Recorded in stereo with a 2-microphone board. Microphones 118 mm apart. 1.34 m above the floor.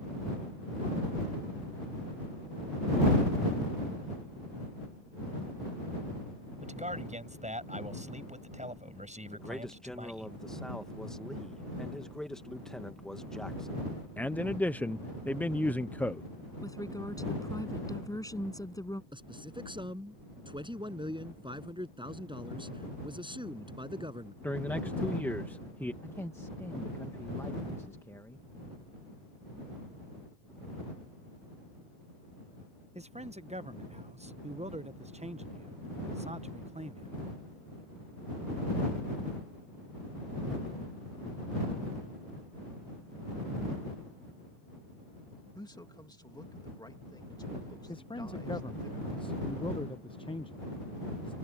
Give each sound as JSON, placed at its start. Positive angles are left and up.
{"t": 6.6, "sound": "a man speaking", "side_deg": -85}
{"t": 9.3, "sound": "a man speaking", "side_deg": 5}
{"t": 14.2, "sound": "a man speaking", "side_deg": 15}
{"t": 16.6, "sound": "a woman speaking", "side_deg": 30}
{"t": 19.1, "sound": "a man speaking", "side_deg": -40}
{"t": 24.4, "sound": "a man speaking", "side_deg": 15}
{"t": 26.0, "sound": "a man speaking", "side_deg": 25}
{"t": 33.0, "sound": "a man speaking", "side_deg": -65}
{"t": 45.5, "sound": "a man speaking", "side_deg": 35}
{"t": 47.9, "sound": "a man speaking", "side_deg": 45}